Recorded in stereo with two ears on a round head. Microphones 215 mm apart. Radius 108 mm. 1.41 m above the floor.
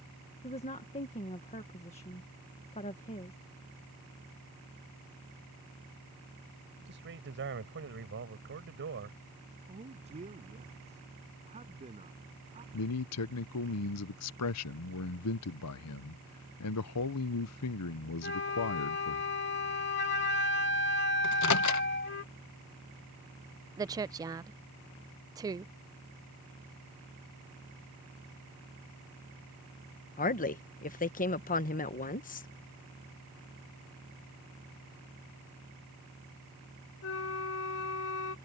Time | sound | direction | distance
0.4 | a woman speaking | 30° left (ahead or behind) | ?
6.8 | a man speaking | 55° right (ahead or behind) | ?
9.7 | a man speaking | 30° right (ahead or behind) | ?
12.7 | a man speaking | 75° left (ahead or behind) | ?
18.2 | a flute | 45° left (ahead or behind) | ?
21.2 | a microwave | 75° left (ahead or behind) | ?
23.8 | a woman speaking | 15° right (ahead or behind) | ?
30.2 | a woman speaking | 35° left (ahead or behind) | ?
37.0 | a flute | 65° left (ahead or behind) | ?